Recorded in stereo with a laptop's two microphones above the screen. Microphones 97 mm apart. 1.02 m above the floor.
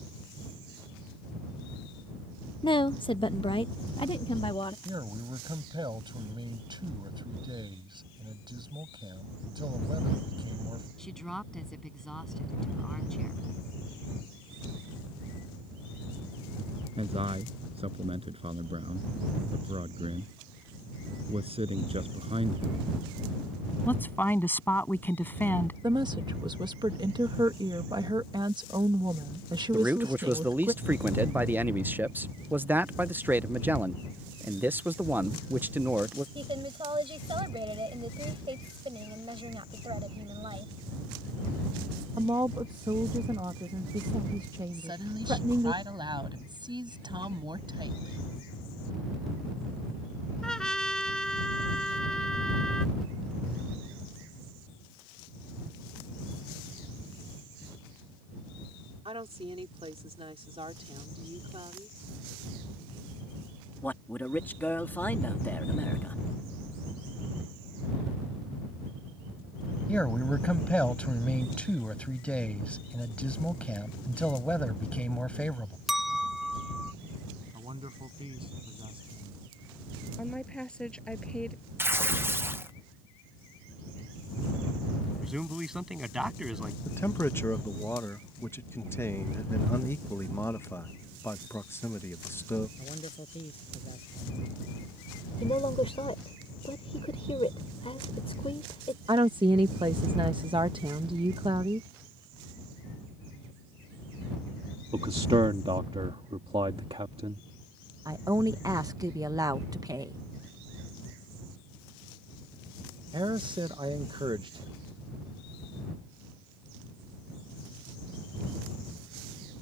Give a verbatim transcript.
No, said Button-Bright. I didn't come by water. Here we were compelled to remain two or three days in a dismal camp until the weather became more... She dropped as if exhausted into her armchair. As I, supplemented Father Brown, with a broad grin, was sitting just behind you. Let's find a spot we can defend. The message was whispered into her ear by her aunt's own woman as she was listening. The route, which was the least frequented by the enemy's ships, was that by the Strait of Magellan, and this was the one which de Noort was... Heathen mythology celebrated it in the three fates spinning and measuring out the thread of human life. A mob of soldiers and artisans beset his chambers. Suddenly she cried aloud and seized Tom more tightly. I don't see any place as nice as our town, do you, Cloudy? What would a rich girl find out there in America? Here we were compelled to remain two or three days in a dismal camp until the weather became more favorable. A wonderful peace possessed me. On my passage, I paid... Presumably something a doctor is like. The temperature of the water which it contained had been unequally modified by the proximity of the stove. A wonderful piece possessed. He no longer saw it, but he could hear it as it squeezed. It... I don't see any place as nice as our town, do you, Cloudy? Look astern, Doctor, replied the captain. I only asked to be allowed to pay. Harris said I encouraged him.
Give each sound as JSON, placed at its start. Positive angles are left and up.
{"t": 2.6, "sound": "a woman speaking", "side_deg": 55}
{"t": 4.8, "sound": "a man speaking", "side_deg": -50}
{"t": 11.0, "sound": "a woman speaking", "side_deg": 5}
{"t": 17.0, "sound": "a man speaking", "side_deg": -80}
{"t": 23.9, "sound": "a woman speaking", "side_deg": 20}
{"t": 25.8, "sound": "a woman speaking", "side_deg": -50}
{"t": 29.7, "sound": "a man speaking", "side_deg": -20}
{"t": 36.4, "sound": "a woman speaking", "side_deg": -60}
{"t": 42.2, "sound": "a woman speaking", "side_deg": -45}
{"t": 44.7, "sound": "a woman speaking", "side_deg": -50}
{"t": 50.4, "sound": "a trumpet", "side_deg": 5}
{"t": 59.0, "sound": "a woman speaking", "side_deg": -75}
{"t": 63.8, "sound": "a man speaking", "side_deg": 20}
{"t": 69.9, "sound": "a man speaking", "side_deg": 10}
{"t": 75.9, "sound": "a clink", "side_deg": 0}
{"t": 77.5, "sound": "a man speaking", "side_deg": -65}
{"t": 80.2, "sound": "a woman speaking", "side_deg": 10}
{"t": 81.8, "sound": "tearing paper", "side_deg": -25}
{"t": 85.2, "sound": "a man speaking", "side_deg": -5}
{"t": 86.8, "sound": "a man speaking", "side_deg": 25}
{"t": 92.8, "sound": "a man speaking", "side_deg": 85}
{"t": 95.4, "sound": "a woman speaking", "side_deg": 80}
{"t": 99.1, "sound": "a woman speaking", "side_deg": -55}
{"t": 104.9, "sound": "a man speaking", "side_deg": -75}
{"t": 108.0, "sound": "a woman speaking", "side_deg": -40}
{"t": 113.1, "sound": "a man speaking", "side_deg": -55}